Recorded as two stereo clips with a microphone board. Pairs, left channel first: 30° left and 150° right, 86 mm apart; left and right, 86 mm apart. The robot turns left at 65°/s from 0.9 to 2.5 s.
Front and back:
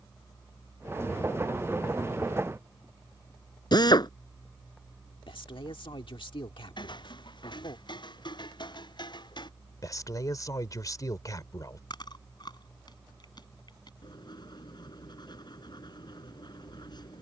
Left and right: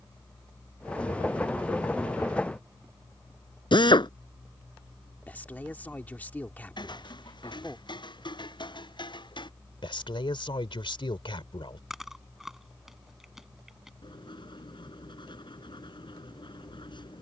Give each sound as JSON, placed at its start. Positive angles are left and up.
{"t": 3.7, "sound": "a drill", "azimuth_deg": 65}
{"t": 5.3, "sound": "a man speaking", "azimuth_deg": 20}
{"t": 6.8, "sound": "footsteps", "azimuth_deg": 60}
{"t": 9.8, "sound": "a man speaking", "azimuth_deg": 75}
{"t": 11.9, "sound": "chewing", "azimuth_deg": -5}
{"t": 14.0, "sound": "writing", "azimuth_deg": 65}